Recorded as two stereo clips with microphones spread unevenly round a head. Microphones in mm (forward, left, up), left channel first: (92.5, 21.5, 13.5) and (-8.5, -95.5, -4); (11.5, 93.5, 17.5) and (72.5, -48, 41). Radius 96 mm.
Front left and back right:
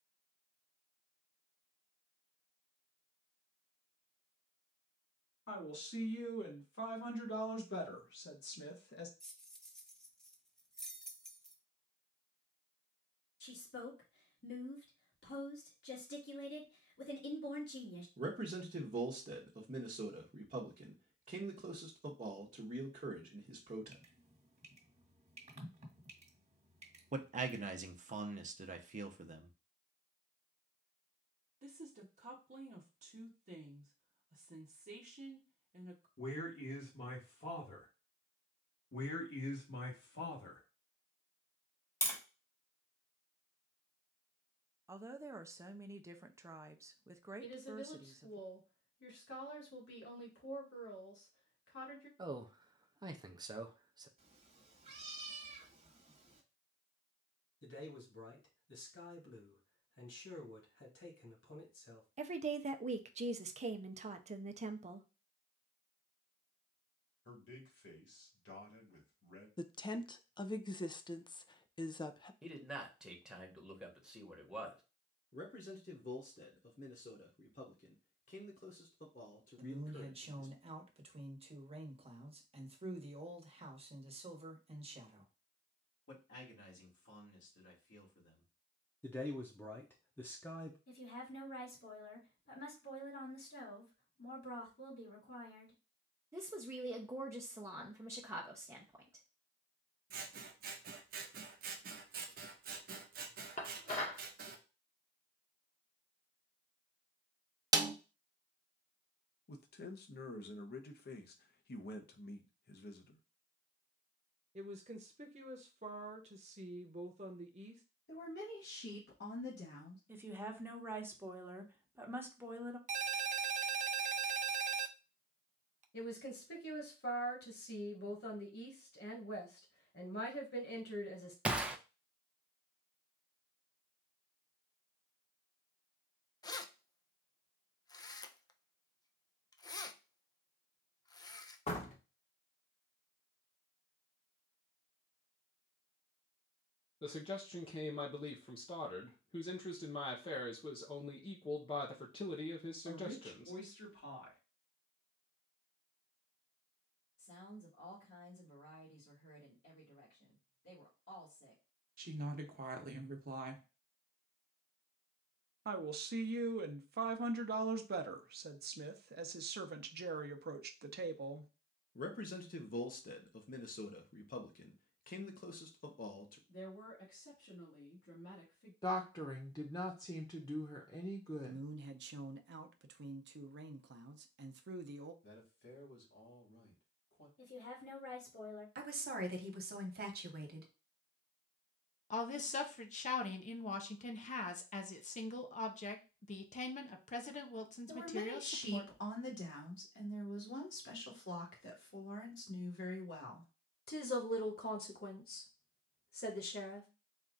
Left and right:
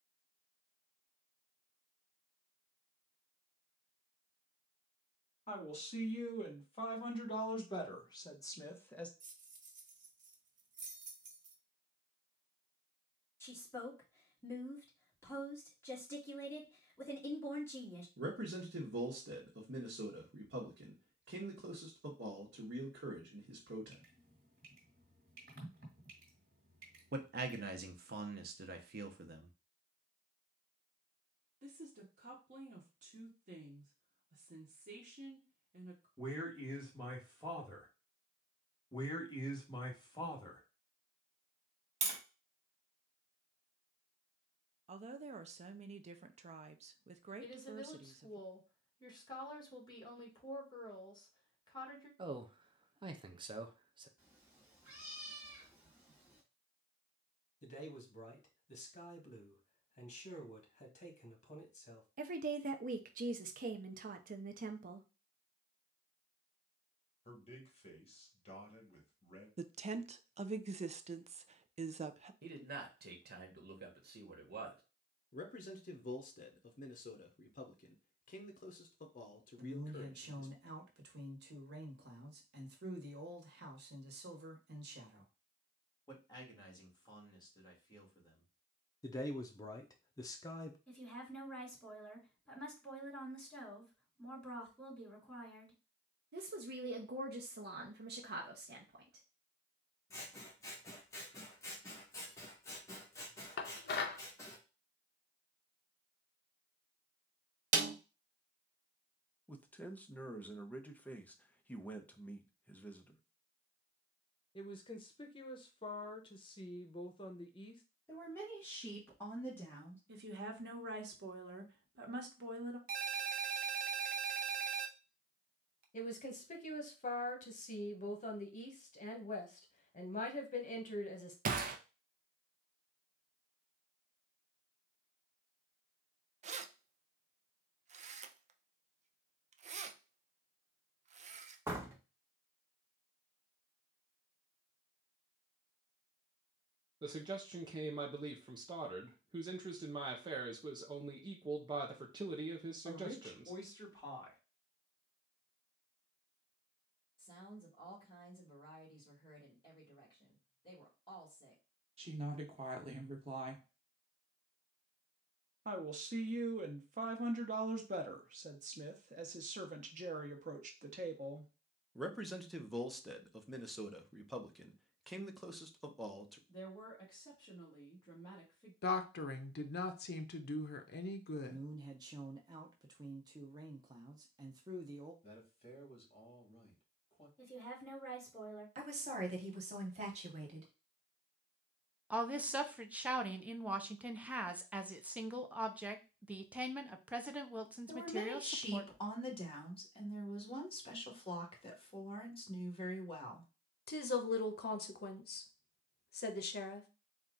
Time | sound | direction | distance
5.5 | a woman speaking | 70° left | 2.5 m
9.2 | keys jangling | 35° right | 1.0 m
13.4 | a woman speaking | 40° left | 2 m
18.2 | a man speaking | 85° right | 1.0 m
23.9 | dripping | 90° right | 1.5 m
27.1 | a man speaking | 100° right | 0.7 m
31.6 | a woman speaking | 110° right | 1.0 m
36.2 | a man speaking | 20° left | 1.4 m
38.9 | a man speaking | 50° left | 1.4 m
42.0 | tapping | 25° right | 1.4 m
44.9 | a woman speaking | 85° right | 0.5 m
47.4 | a woman speaking | 55° left | 1.9 m
52.2 | a man speaking | 115° right | 0.6 m
54.2 | a cat meowing | 120° right | 1.1 m
57.6 | a man speaking | 75° left | 1.7 m
62.2 | a woman speaking | 105° right | 0.6 m
67.2 | a man speaking | 65° left | 2.0 m
69.6 | a woman speaking | 15° right | 0.6 m
72.4 | a man speaking | 50° right | 1.3 m
75.3 | a man speaking | 100° left | 0.7 m
79.6 | a man speaking | 85° right | 1.2 m
86.1 | a man speaking | 50° left | 2 m
89.0 | a man speaking | 125° left | 0.5 m
90.9 | a woman speaking | 35° left | 3 m
96.3 | a woman speaking | 65° right | 0.8 m
100.1 | scissors | 165° right | 0.5 m
103.6 | dishes clattering | 95° left | 0.6 m
107.7 | a snare drum | 65° right | 0.7 m
109.5 | a man speaking | 35° left | 0.8 m
114.5 | a woman speaking | 175° left | 0.6 m
118.1 | a woman speaking | 40° left | 1.3 m
120.1 | a woman speaking | 55° right | 1.1 m
122.9 | a ringtone | 90° right | 0.5 m
125.9 | a woman speaking | 85° left | 1.3 m
131.4 | a gunshot | 45° right | 0.6 m
136.4 | keys jangling | 20° right | 0.5 m
141.7 | a door slam | 5° left | 1.3 m
147.0 | a man speaking | 5° right | 0.8 m
152.8 | a woman speaking | 50° left | 2 m
157.2 | a woman speaking | 55° left | 1.9 m
162.0 | a woman speaking | 125° right | 0.9 m
165.7 | a woman speaking | 120° right | 0.7 m
171.9 | a man speaking | 30° left | 0.9 m
176.5 | a woman speaking | 50° left | 1.7 m
178.8 | a woman speaking | 120° left | 0.5 m
181.4 | a man speaking | 135° right | 0.6 m
185.2 | a man speaking | 65° left | 2 m
187.4 | a woman speaking | 30° left | 1.9 m
188.8 | a woman speaking | 120° right | 1.1 m
192.1 | a woman speaking | 20° left | 0.8 m
197.9 | a woman speaking | 60° left | 1.6 m
203.9 | a woman speaking | 95° left | 0.9 m